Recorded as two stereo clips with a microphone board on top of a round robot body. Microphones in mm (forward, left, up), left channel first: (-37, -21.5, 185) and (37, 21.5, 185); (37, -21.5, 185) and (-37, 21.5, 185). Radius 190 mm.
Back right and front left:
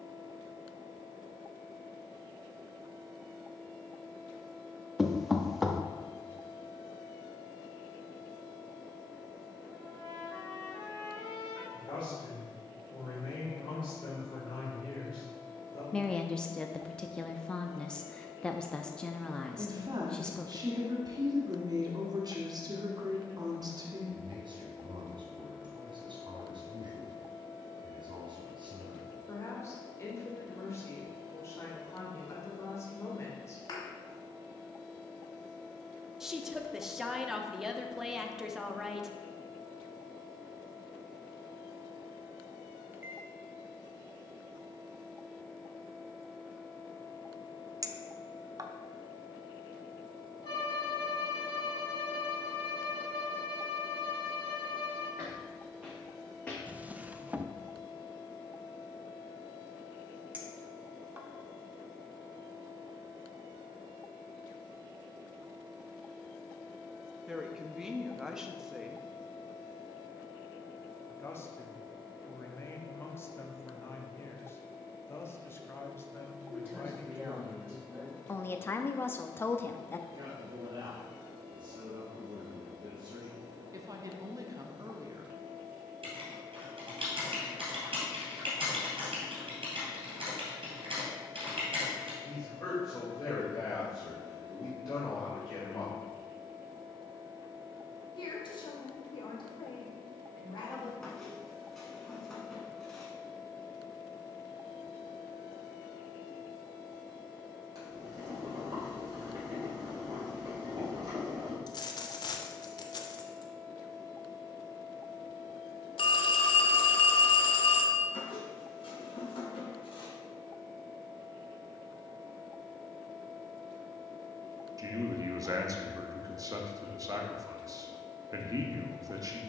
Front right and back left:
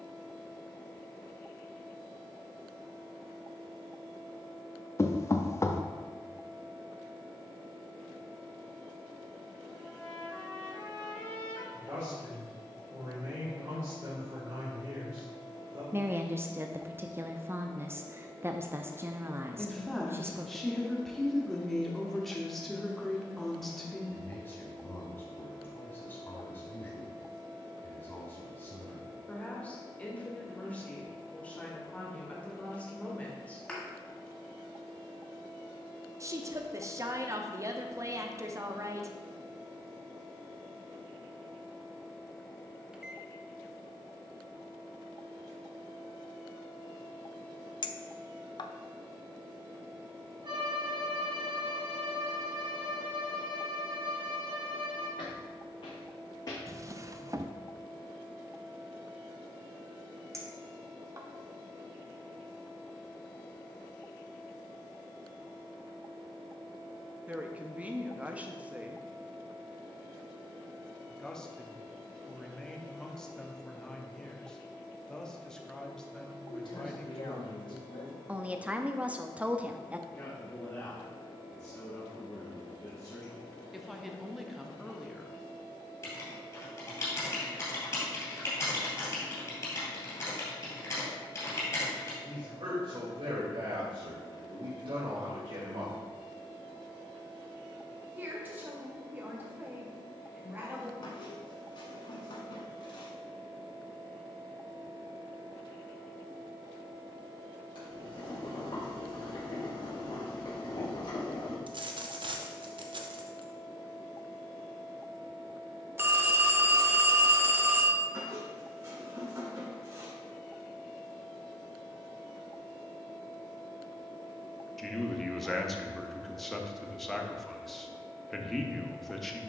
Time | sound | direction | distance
5.0 | knocking | 55° right | 0.9 m
9.7 | a trumpet | 5° right | 2.5 m
11.7 | a man speaking | 165° right | 3.5 m
15.9 | a woman speaking | 140° left | 0.7 m
19.6 | a woman speaking | 55° left | 1.4 m
24.1 | a man speaking | 30° left | 2.5 m
29.3 | a woman speaking | 100° right | 2 m
33.7 | a thud | 110° right | 1.5 m
36.2 | a woman speaking | 115° left | 1.0 m
42.9 | a microwave | 75° left | 0.8 m
47.8 | a clink | 10° right | 0.7 m
50.4 | a violin | straight behind | 2.5 m
55.2 | footsteps | 30° right | 2.5 m
56.7 | a drawer | 100° left | 0.5 m
60.3 | a clink | 100° left | 1.2 m
67.3 | a woman speaking | 105° left | 1.0 m
71.1 | a man speaking | 110° right | 1.3 m
76.4 | a man speaking | 35° right | 3 m
78.3 | a woman speaking | 155° right | 0.9 m
80.1 | a man speaking | 15° left | 2 m
83.7 | a woman speaking | 65° left | 1.1 m
86.0 | writing | 25° left | 2.5 m
92.2 | a man speaking | 165° left | 2.5 m
98.2 | a woman speaking | 145° right | 2.5 m
101.0 | a squeak | 65° right | 0.9 m
107.8 | boiling | 10° right | 3 m
111.7 | a dropped coin | 175° left | 0.7 m
116.0 | a phone ringing | 145° right | 1.0 m
118.1 | a squeak | 155° right | 3 m
124.8 | a man speaking | 55° left | 1.2 m